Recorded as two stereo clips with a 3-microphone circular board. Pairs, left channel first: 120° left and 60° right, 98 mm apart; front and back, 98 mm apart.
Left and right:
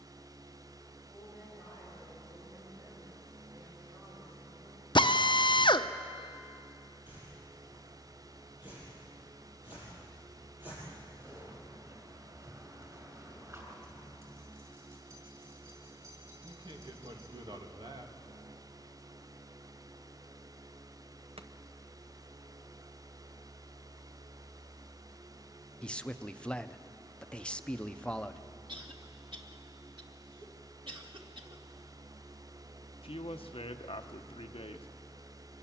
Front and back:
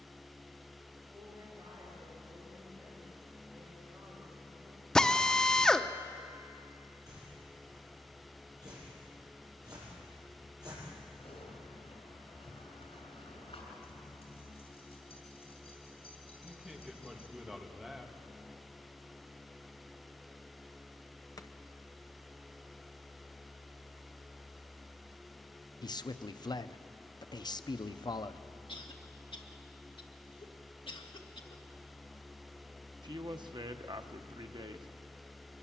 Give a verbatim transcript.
Can't get much good out of that. He swiftly fled, but they speedily followed. She was fed after three days.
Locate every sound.
1.1 s a woman speaking: 120° right, 7.5 m
5.0 s a drill: 85° left, 0.7 m
7.1 s a whoosh: 130° right, 7.5 m
11.2 s a zipper: 5° right, 5.5 m
16.4 s a man speaking: 95° right, 2.5 m
21.4 s chopping: 50° right, 0.8 m
25.8 s a man speaking: 40° left, 0.7 m
28.7 s a cough: 30° right, 2.5 m
33.0 s a woman speaking: 140° left, 1.0 m